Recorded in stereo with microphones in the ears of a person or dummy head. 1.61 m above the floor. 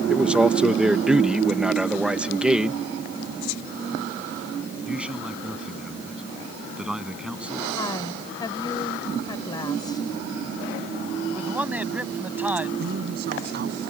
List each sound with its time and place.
0.1 s a man speaking: centre (ahead or behind)
4.9 s a man speaking: centre (ahead or behind)
7.8 s a woman speaking: 25° left (ahead or behind)
11.3 s a man speaking: 5° right (ahead or behind)
12.8 s a man speaking: 45° right (ahead or behind)